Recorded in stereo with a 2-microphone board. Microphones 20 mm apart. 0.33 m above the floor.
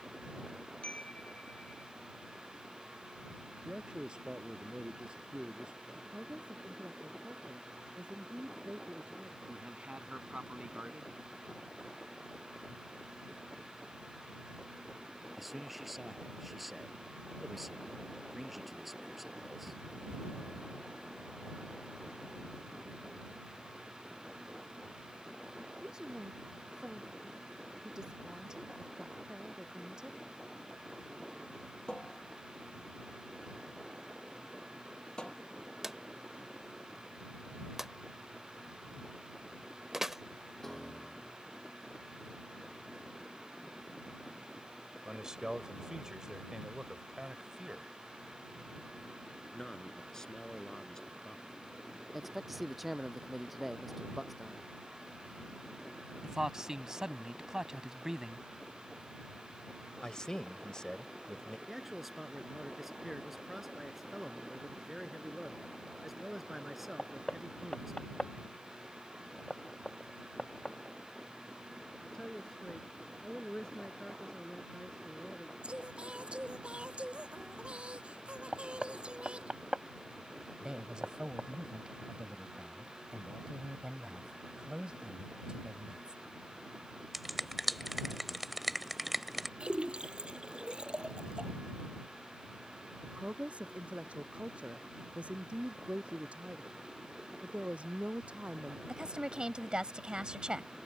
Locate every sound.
0.8 s a chime: 80° left
3.6 s a man speaking: 50° right (ahead or behind)
6.0 s a woman speaking: 80° right
9.5 s a man speaking: 70° right (ahead or behind)
15.4 s a man speaking: 5° right (ahead or behind)
25.8 s a woman speaking: 35° right (ahead or behind)
31.9 s a cupboard door: 45° left (ahead or behind)
35.8 s a drawer: 20° right (ahead or behind)
40.6 s a piano: 20° left (ahead or behind)
45.0 s a man speaking: 35° right (ahead or behind)
49.5 s a man speaking: 30° left (ahead or behind)
52.1 s a man speaking: 5° right (ahead or behind)
56.2 s a man speaking: 30° right (ahead or behind)
60.0 s a man speaking: 35° left (ahead or behind)
61.7 s a man speaking: 10° right (ahead or behind)
67.0 s knocking: 40° left (ahead or behind)
72.0 s a woman speaking: 30° left (ahead or behind)
75.6 s singing: 60° right (ahead or behind)
78.5 s knocking: 35° right (ahead or behind)
80.6 s a man speaking: 45° right (ahead or behind)
87.1 s a finger snap: centre (ahead or behind)
89.6 s a splash: 50° right (ahead or behind)
93.0 s a woman speaking: 80° right
98.9 s a woman speaking: 50° right (ahead or behind)